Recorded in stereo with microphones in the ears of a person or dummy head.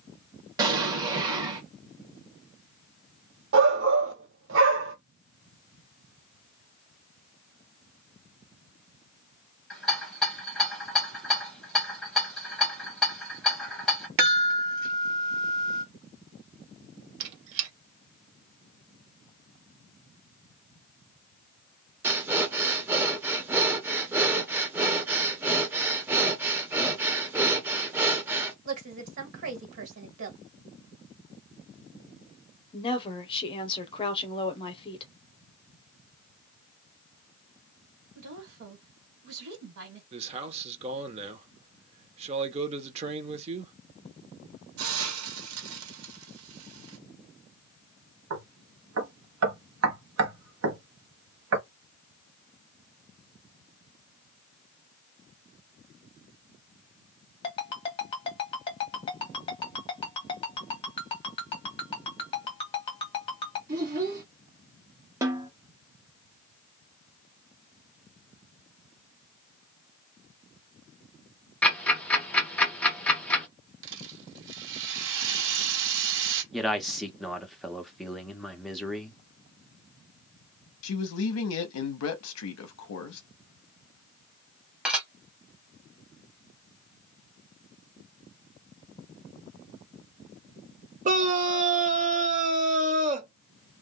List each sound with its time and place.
0.6 s an explosion: 20° right (ahead or behind), 1.0 m
3.5 s a shout: 75° right (ahead or behind), 1.2 m
9.7 s a rattle: 5° left (ahead or behind), 1.1 m
14.2 s a chime: 50° right (ahead or behind), 1.8 m
17.2 s a squeak: 65° right (ahead or behind), 0.7 m
22.0 s breathing: 15° right (ahead or behind), 0.6 m
28.6 s a woman speaking: 55° right (ahead or behind), 1.5 m
32.7 s a woman speaking: 30° left (ahead or behind), 0.7 m
38.1 s a woman speaking: 55° right (ahead or behind), 1.5 m
40.1 s a man speaking: 40° right (ahead or behind), 0.7 m
44.8 s a hiss: 75° right (ahead or behind), 1.2 m
48.3 s knocking: 80° right, 0.8 m
57.4 s a ringtone: 30° left (ahead or behind), 0.8 m
63.7 s a child speaking: 50° right (ahead or behind), 1.7 m
65.2 s a snare drum: 15° right (ahead or behind), 0.7 m
71.6 s ticking: 10° left (ahead or behind), 0.8 m
73.8 s a rattle: 75° right (ahead or behind), 1.1 m
76.5 s a man speaking: 5° left (ahead or behind), 0.6 m
80.8 s a man speaking: 80° left, 0.6 m
84.8 s dishes clattering: centre (ahead or behind), 1.1 m
91.0 s a scream: 35° right (ahead or behind), 0.7 m